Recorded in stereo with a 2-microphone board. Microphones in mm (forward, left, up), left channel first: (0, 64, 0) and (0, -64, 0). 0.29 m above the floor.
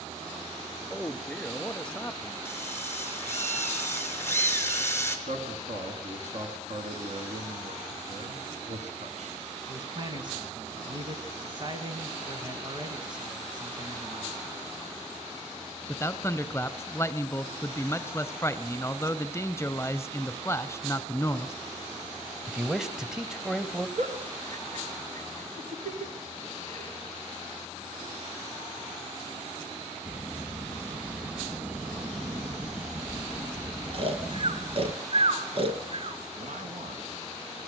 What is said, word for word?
Oh dear, what has happened? Start to talk. You start started wearing headphones. What's wrong? Just panic something. Leave it deciding or had already decided something in my mind. Without thunderclaps, lightning bolts would be much less frightening, although the danger lies in the flash, not the noise. If you wish to teach or influence. Why what?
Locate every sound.
0.9 s a man speaking: 10° left (ahead or behind), 0.9 m
2.5 s a drill: 20° left (ahead or behind), 4.5 m
5.3 s a man speaking: 65° right (ahead or behind), 4 m
9.7 s a man speaking: 35° right (ahead or behind), 3 m
15.9 s a man speaking: 20° left (ahead or behind), 1.2 m
22.5 s a man speaking: 5° right (ahead or behind), 1.4 m
24.0 s a giggle: 70° right (ahead or behind), 3.5 m
30.1 s a bird: 10° right (ahead or behind), 1.8 m
33.9 s snoring: 45° right (ahead or behind), 2.0 m
36.4 s a man speaking: 70° right (ahead or behind), 4.5 m